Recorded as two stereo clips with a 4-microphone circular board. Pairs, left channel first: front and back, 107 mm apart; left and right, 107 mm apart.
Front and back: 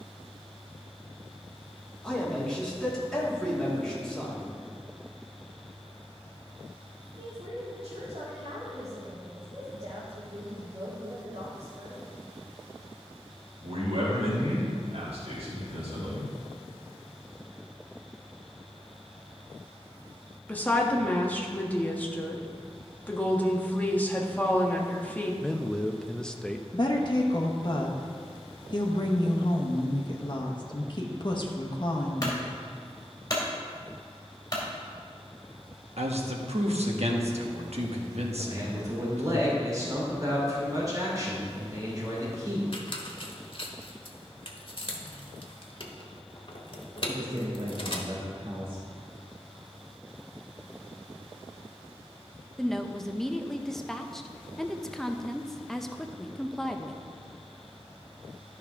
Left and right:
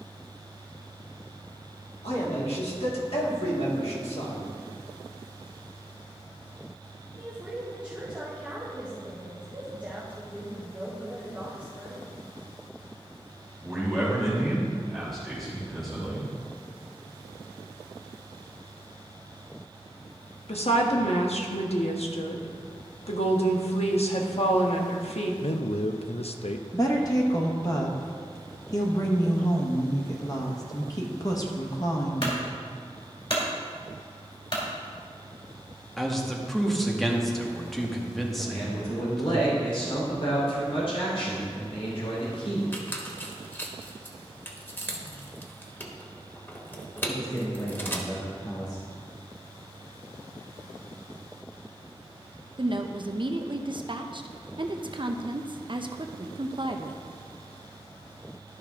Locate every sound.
2.0 s a man speaking: 80° left, 2.5 m
7.2 s a woman speaking: 170° right, 1.9 m
13.6 s a man speaking: straight behind, 3.5 m
20.5 s a woman speaking: 75° left, 1.1 m
25.4 s a man speaking: 80° left, 0.5 m
26.7 s a woman speaking: 40° left, 1.0 m
32.2 s a clunk: 55° left, 2.5 m
36.0 s a man speaking: straight behind, 1.2 m
38.4 s a man speaking: 120° left, 2.5 m
42.7 s a squeak: 20° left, 1.0 m
47.1 s a man speaking: 145° left, 1.8 m
52.6 s a woman speaking: 85° right, 0.6 m